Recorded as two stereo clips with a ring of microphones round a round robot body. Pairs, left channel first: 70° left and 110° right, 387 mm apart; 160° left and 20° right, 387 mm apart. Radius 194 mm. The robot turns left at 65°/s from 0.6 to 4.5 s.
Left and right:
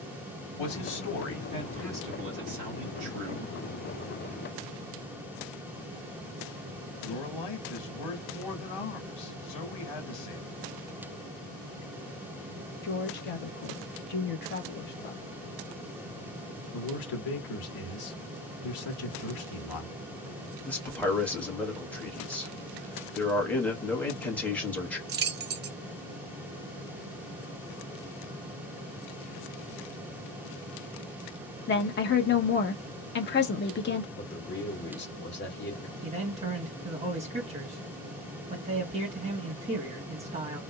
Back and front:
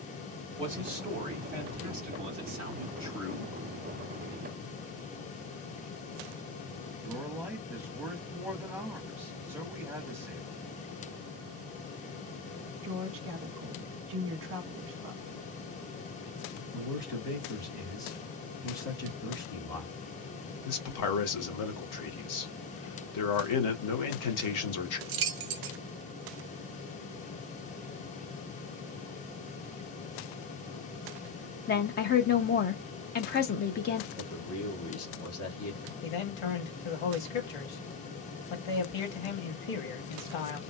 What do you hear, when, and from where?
0.6 s a man speaking: 55° left, 1.8 m; by 3.5 s 135° right, 1.8 m
7.0 s a man speaking: 60° left, 1.3 m
12.8 s a woman speaking: 15° left, 0.9 m
16.7 s a man speaking: 80° left, 1.5 m
20.6 s a man speaking: 155° left, 1.1 m
25.1 s keys jangling: 50° right, 0.7 m
31.7 s a woman speaking: 110° left, 0.6 m
34.2 s a man speaking: 120° left, 1.4 m
36.0 s a man speaking: 175° left, 1.4 m